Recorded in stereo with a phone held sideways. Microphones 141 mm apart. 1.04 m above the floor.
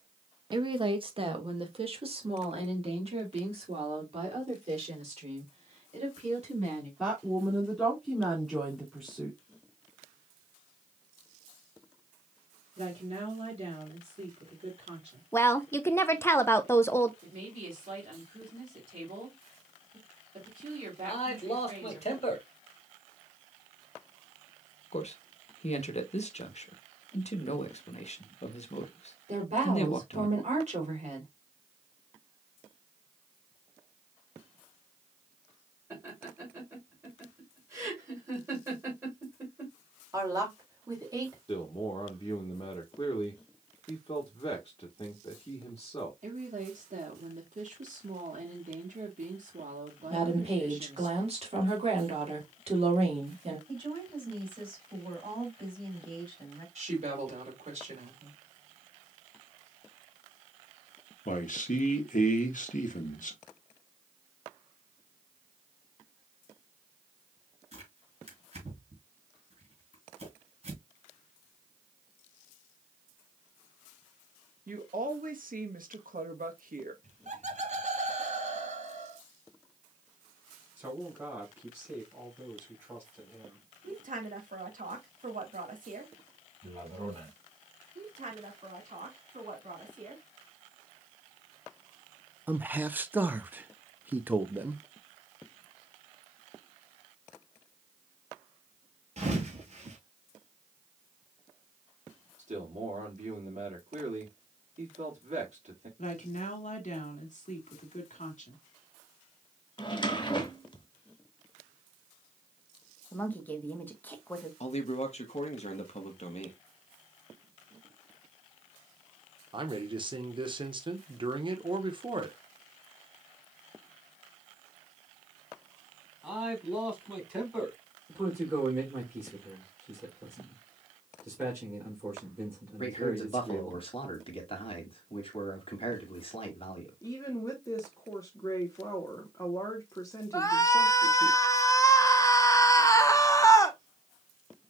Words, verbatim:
It relates that when the fish was small and in danger of being swallowed by other fish in a stream, it appealed to Manu. That woman and the donkey man joined the pursuit. That I can now lie down and sleep with a good conscience. Well, you can never tell about those old... It may be a slight uncouthness at table, a peculiar back... I've lost my temper. Of course, he entered at this juncture into no explanation of his motives. Their bows form an arch overhead. Our luck with eight. Still more, on viewing the matter clearly, he felt vexed to think that he himself. It relates that when the fish was small and in danger of being swallowed by Madame Page glanced from her granddaughter to Lorraine. And he joined his nieces, who were all busy engaged in... Rec- she babbled out a question at him. By C A Stephens. You always see Mister Clutterbuck here. So will God keep safe all those who trust in him. We've time enough for our talk, for what brought us here. Ladrona. We've time enough for our talk, for what brought us here. I'm half starved, he told them. Still more, on viewing the matter clearly, he felt vexed to think that I can now lie down and sleep with a good conscience. The monkey gave the image a kick with it. All LibriVox recordings are in the public domain. I'm ready to sing this instant, during it, or before it. I've lost my temper. I wanted to go and make my peace with her, she said pleasantly. Dispatching the unfortunate Vincent. Great herds of buffalo were slaughtered to get the hides, which were of comparatively slight value. Even with this coarse gray flour, a large percentage ah! of substitute...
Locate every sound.
0.5 s a woman speaking: 35° right (ahead or behind), 0.7 m; by 6.9 s 50° right (ahead or behind), 4 m
7.0 s a woman speaking: centre (ahead or behind), 2.5 m
12.8 s a woman speaking: 50° right (ahead or behind), 3.5 m
15.3 s a woman speaking: 20° left (ahead or behind), 0.5 m
17.2 s a woman speaking: 45° right (ahead or behind), 3 m
21.1 s a man speaking: 50° left (ahead or behind), 1.8 m
24.9 s a man speaking: 50° left (ahead or behind), 0.9 m
29.3 s a woman speaking: 55° right (ahead or behind), 2.5 m
35.9 s laughter: 20° right (ahead or behind), 3.5 m
40.1 s a woman speaking: 25° right (ahead or behind), 2.5 m
41.5 s a man speaking: 25° left (ahead or behind), 1.1 m
46.2 s a woman speaking: 60° right (ahead or behind), 1.3 m
50.1 s a woman speaking: 50° right (ahead or behind), 2 m
53.7 s a woman speaking: 40° right (ahead or behind), 3.5 m
56.8 s a woman speaking: 50° right (ahead or behind), 2.5 m
61.2 s a man speaking: 65° left (ahead or behind), 1.1 m
67.7 s tearing paper: 45° right (ahead or behind), 4 m
74.7 s a woman speaking: 80° right, 1.1 m
77.0 s laughter: 55° right (ahead or behind), 1.4 m
80.8 s a man speaking: 10° right (ahead or behind), 3 m
83.8 s a woman speaking: 70° right (ahead or behind), 1.6 m
86.6 s a man speaking: 50° right (ahead or behind), 4 m
88.0 s a woman speaking: 55° right (ahead or behind), 3 m
92.5 s a man speaking: 15° right (ahead or behind), 0.5 m
99.2 s a thud: 50° right (ahead or behind), 1.7 m
102.4 s a man speaking: 60° right (ahead or behind), 2.0 m
106.0 s a woman speaking: 65° left (ahead or behind), 1.7 m
109.8 s a drawer: 35° left (ahead or behind), 0.9 m
113.1 s a woman speaking: 15° left (ahead or behind), 1.0 m
114.6 s a man speaking: 50° left (ahead or behind), 1.0 m
119.5 s a man speaking: 35° right (ahead or behind), 0.9 m
126.2 s a man speaking: 10° right (ahead or behind), 3 m
128.1 s a man speaking: 15° right (ahead or behind), 2.5 m
132.8 s a man speaking: 45° left (ahead or behind), 1.7 m
137.0 s a woman speaking: 20° left (ahead or behind), 0.9 m
140.3 s a shout: 25° left (ahead or behind), 0.7 m